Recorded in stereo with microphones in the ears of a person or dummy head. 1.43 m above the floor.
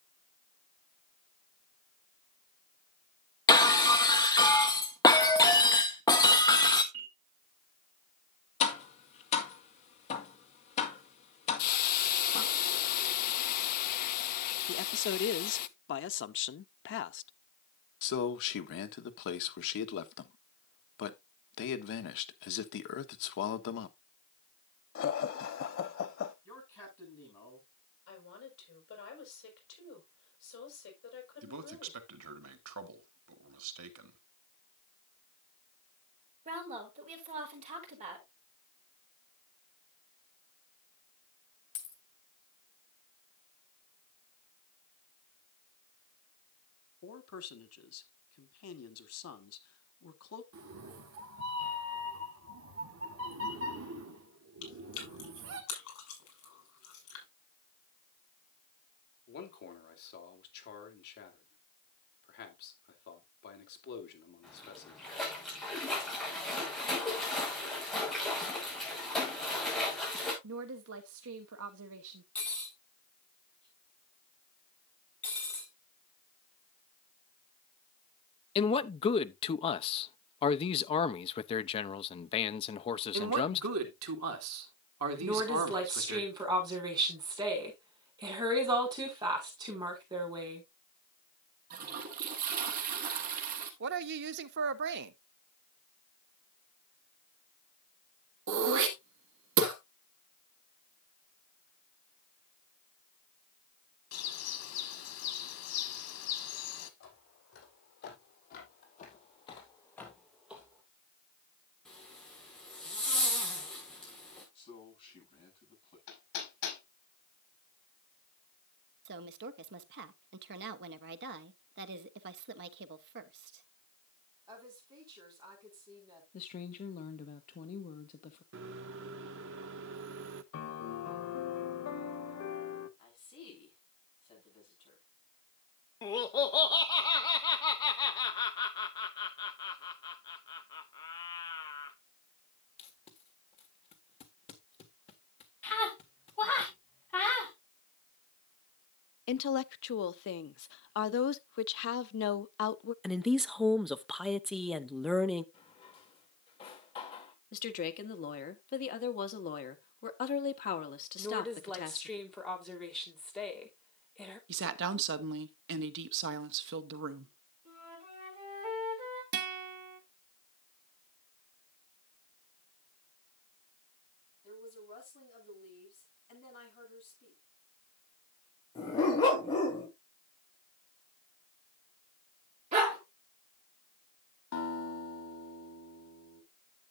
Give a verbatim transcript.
The episode is, by assumption, past. So she ran to the place where she had left them, but they had vanished as if the earth had swallowed them up. You're Captain Nemo. I wanted to, but I was sick too. So sick that I couldn't move. You both move. expected her to make trouble, but were mistaken. Brownlow, that we have so often talked about. Four personages, companions or sons, were cloaked. One corner I saw was charred and shattered. Perhaps, I thought, by an explosion among the specimens. Nor does light stream for observation. In what good to us are these armies with their generals and bands and horses In and drums? In what good to us are these Nor does light stream their... for observation stay. It hurries all too fast to mark their way. What are you using for a brain? She ran to the place. So Miss Dorcas must pack and turn out whenever I die. That is, if I slip my cable first. Of his features, I could see nothing. The stranger learned about twenty words at the first. I see, said the visitor. Intellectual things are those which have no outward... And in these homes of piety and learning... Mister Drake and the lawyer, for the other was a lawyer, were utterly powerless to stop the catastrophe. Nor does light stream for observation stay. It are... He sat down suddenly, and a deep silence filled the room. There was a rustling of the leaves, and then I heard her speak.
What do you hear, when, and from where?
3.5 s breaking glass: 20° left (ahead or behind), 1.0 m
6.9 s a bell: 30° right (ahead or behind), 6.5 m
8.6 s tapping: 35° left (ahead or behind), 1.9 m
11.6 s a hiss: 45° left (ahead or behind), 0.6 m
14.7 s a man speaking: 55° left (ahead or behind), 0.7 m
18.0 s a man speaking: 65° left (ahead or behind), 1.2 m
24.9 s laughter: 65° left (ahead or behind), 1.1 m
26.4 s a man speaking: 15° left (ahead or behind), 8 m
28.1 s a woman speaking: 60° left (ahead or behind), 5.5 m
31.4 s a man speaking: 70° right (ahead or behind), 1.7 m
36.5 s a woman speaking: 40° right (ahead or behind), 4.5 m
41.8 s a dropped coin: 50° left (ahead or behind), 1.8 m
47.0 s a man speaking: 80° left, 1.5 m
50.5 s a cat meowing: 60° right (ahead or behind), 1.4 m
54.6 s chewing: 75° left (ahead or behind), 6.5 m
59.3 s a man speaking: 55° left (ahead or behind), 3 m
64.4 s a splash: centre (ahead or behind), 5.5 m
70.4 s a woman speaking: 75° right (ahead or behind), 0.9 m
72.3 s cutlery clinking: 10° left (ahead or behind), 4.5 m
78.5 s a man speaking: 30° left (ahead or behind), 0.7 m
83.1 s a man speaking: 85° right, 2 m
85.2 s a woman speaking: 25° right (ahead or behind), 5.5 m
91.7 s a toilet flushing: 50° right (ahead or behind), 1.5 m
93.8 s a woman speaking: 55° right (ahead or behind), 0.7 m
98.5 s throat clearing: 75° right (ahead or behind), 1.8 m
104.1 s a bird: 80° left, 1.7 m
107.0 s footsteps: 65° left (ahead or behind), 5.5 m; by 110.8 s 20° right (ahead or behind), 2.5 m
111.8 s a zipper: 5° left (ahead or behind), 5.5 m
114.5 s a man speaking: 30° left (ahead or behind), 8 m
116.1 s hammering: 70° left (ahead or behind), 4.5 m
119.0 s a woman speaking: 60° right (ahead or behind), 1.0 m
124.5 s a woman speaking: 25° right (ahead or behind), 5 m
126.3 s a woman speaking: 40° left (ahead or behind), 1.0 m
128.5 s a microwave: 60° right (ahead or behind), 0.7 m
130.5 s a piano: 85° left, 1.3 m
133.0 s a woman speaking: 25° left (ahead or behind), 8 m
136.0 s laughter: 20° left (ahead or behind), 0.6 m
142.8 s tape being pulled: 30° left (ahead or behind), 1.5 m
145.6 s a scream: 10° left (ahead or behind), 3 m
149.3 s a woman speaking: 65° left (ahead or behind), 0.8 m
153.0 s a woman speaking: centre (ahead or behind), 0.7 m
155.5 s a drawer: 25° left (ahead or behind), 1.6 m
157.5 s a woman speaking: 45° left (ahead or behind), 1.4 m
161.2 s a woman speaking: centre (ahead or behind), 3 m
164.5 s a woman speaking: 65° right (ahead or behind), 0.8 m
167.7 s a flute: 35° right (ahead or behind), 6.5 m
169.3 s a guitar: 55° right (ahead or behind), 1.0 m
174.4 s a woman speaking: 35° left (ahead or behind), 9.5 m
178.8 s a dog barking: 20° left (ahead or behind), 5.5 m
182.7 s a dog barking: 35° right (ahead or behind), 5.5 m
184.5 s a guitar: 80° left, 3 m